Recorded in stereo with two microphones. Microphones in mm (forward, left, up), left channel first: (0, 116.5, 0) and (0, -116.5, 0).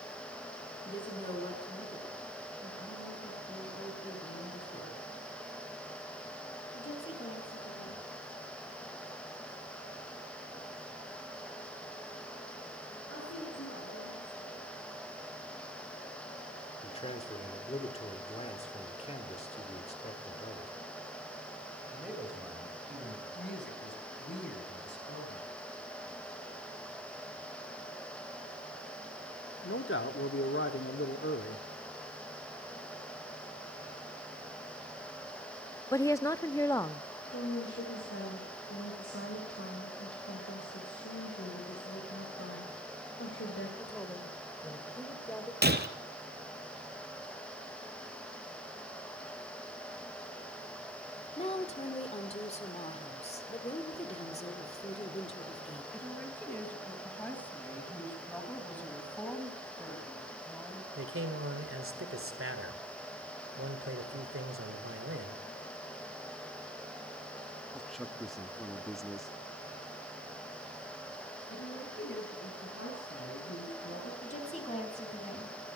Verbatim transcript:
doesn't know what to make of it. He transferred an obligatory glance from the canvas to the expectant other. In Mabel's mind, even the music was weird and disturbing. No doubt we'll be arriving a little early. But he has not been here long. Only a sugar sound, and at the silent time, which contrasted strangely with his open cry, entered back to Toby, and Philip gathered. Now turn we unto Sir Marhaus, that rode with the damsel of thirty winter of gate. It originated with the housemaid whose lover was a reformed virgin. They came on as thick as spatter. One played a few things on the violin. I'll chuck this in for your business. Gypsy glanced at him.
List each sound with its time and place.
0.8 s a woman speaking: 20° left (ahead or behind), 7 m
6.7 s a woman speaking: 60° left (ahead or behind), 7 m
13.1 s a woman speaking: 80° left, 9 m
16.8 s a man speaking: 25° left (ahead or behind), 2 m
21.9 s a man speaking: 5° right (ahead or behind), 4 m
23.4 s a woman speaking: 50° left (ahead or behind), 5 m
29.6 s a man speaking: 60° left (ahead or behind), 1.2 m
35.9 s a woman speaking: 15° left (ahead or behind), 0.5 m
37.3 s a woman speaking: 60° left (ahead or behind), 3.5 m
43.8 s a woman speaking: 10° left (ahead or behind), 2.5 m
45.6 s breaking glass: 45° right (ahead or behind), 1.6 m
51.4 s a woman speaking: 25° left (ahead or behind), 1.9 m
55.9 s a woman speaking: 5° left (ahead or behind), 4.5 m
61.0 s a man speaking: 65° right (ahead or behind), 2 m
67.7 s a man speaking: centre (ahead or behind), 1.1 m
71.5 s a woman speaking: 60° left (ahead or behind), 7 m
74.2 s a woman speaking: 30° left (ahead or behind), 4.5 m